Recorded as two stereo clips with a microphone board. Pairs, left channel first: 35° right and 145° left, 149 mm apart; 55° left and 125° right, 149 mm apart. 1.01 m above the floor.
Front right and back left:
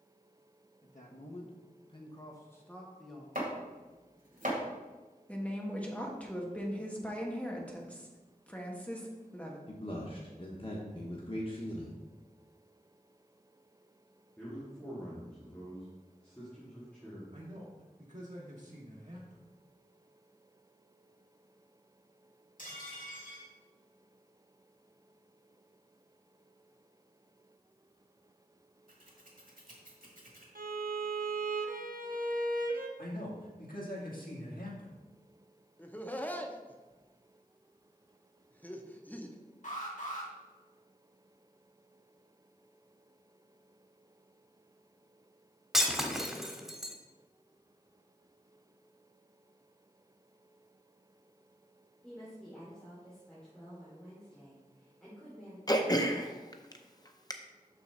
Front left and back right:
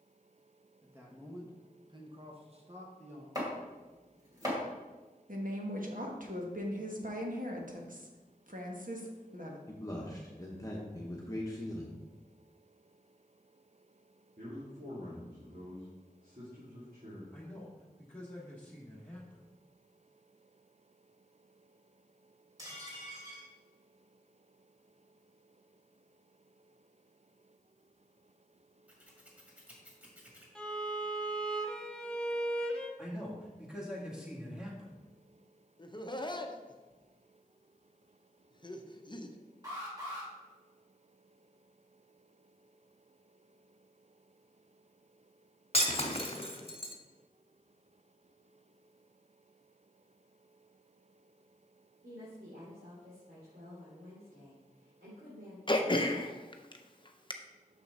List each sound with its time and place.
0.8 s a man speaking: 50° right, 1.5 m; by 3.2 s 130° right, 1.1 m
3.4 s chopping: 170° left, 2 m
5.3 s a woman speaking: 115° right, 1.3 m
9.7 s a man speaking: straight ahead, 1.0 m
14.4 s a man speaking: 115° right, 2.5 m
17.3 s a man speaking: 135° left, 1.3 m
22.6 s dishes clattering: 60° right, 3 m
28.9 s scissors: 155° left, 1.7 m
30.6 s a violin: 140° left, 0.7 m
33.0 s a man speaking: 40° right, 1.9 m
35.8 s laughter: 35° left, 0.6 m
39.6 s an alarm: 60° right, 2 m
45.7 s breaking glass: 60° left, 0.9 m
52.0 s a woman speaking: 120° right, 2.5 m
55.7 s throat clearing: 15° left, 0.6 m